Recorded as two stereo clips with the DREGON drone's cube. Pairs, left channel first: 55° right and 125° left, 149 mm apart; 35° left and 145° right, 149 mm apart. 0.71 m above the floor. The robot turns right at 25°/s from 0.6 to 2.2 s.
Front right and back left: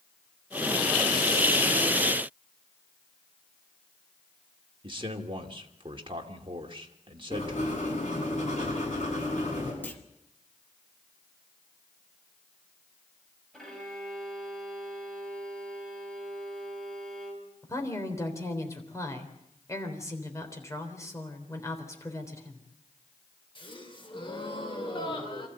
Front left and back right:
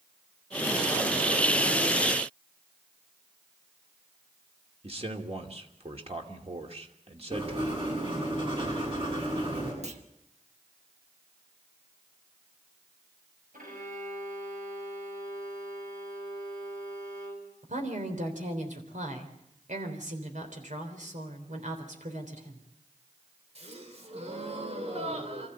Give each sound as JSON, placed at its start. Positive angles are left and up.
{"t": 4.8, "sound": "a man speaking", "azimuth_deg": 175, "distance_m": 2.0}
{"t": 7.3, "sound": "writing", "azimuth_deg": -95, "distance_m": 8.5}
{"t": 9.8, "sound": "a clunk", "azimuth_deg": -130, "distance_m": 1.6}
{"t": 13.5, "sound": "a violin", "azimuth_deg": -140, "distance_m": 6.0}
{"t": 17.6, "sound": "a woman speaking", "azimuth_deg": -125, "distance_m": 3.5}
{"t": 23.6, "sound": "a gasp", "azimuth_deg": -105, "distance_m": 3.0}